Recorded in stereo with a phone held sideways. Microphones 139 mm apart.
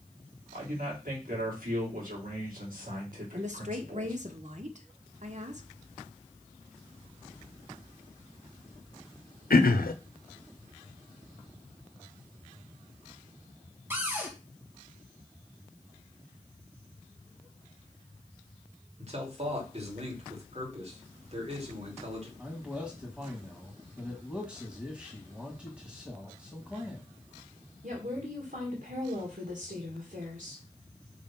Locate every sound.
0.5 s a man speaking: 75° right (ahead or behind), 4 m
3.3 s a woman speaking: 55° right (ahead or behind), 1.3 m
9.5 s throat clearing: 85° left, 0.8 m
13.9 s a cupboard door: 15° right (ahead or behind), 2.0 m
19.0 s a man speaking: 45° right (ahead or behind), 3 m
22.4 s a man speaking: 10° right (ahead or behind), 2.0 m
27.8 s a woman speaking: 80° right, 2 m